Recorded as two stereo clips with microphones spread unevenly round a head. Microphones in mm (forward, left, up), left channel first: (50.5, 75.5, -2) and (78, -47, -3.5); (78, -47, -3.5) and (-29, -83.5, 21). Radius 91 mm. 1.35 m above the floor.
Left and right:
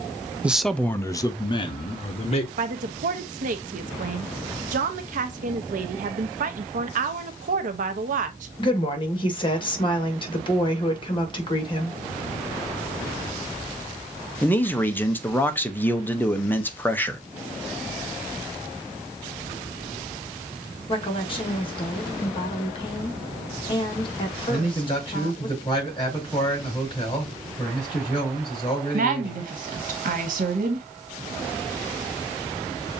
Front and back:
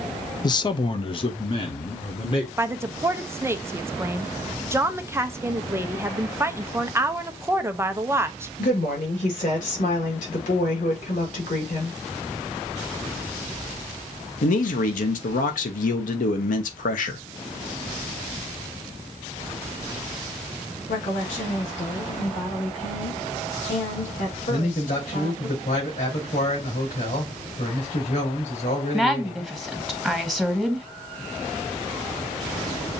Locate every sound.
0.4 s a man speaking: straight ahead, 0.5 m; by 2.5 s 65° left, 1.2 m
2.6 s a woman speaking: 90° right, 0.8 m
8.6 s a woman speaking: 50° left, 1.9 m
14.4 s a man speaking: 25° left, 0.9 m
20.9 s a woman speaking: 55° left, 1.7 m
24.5 s a man speaking: 50° left, 4 m
28.9 s a woman speaking: 70° right, 1.9 m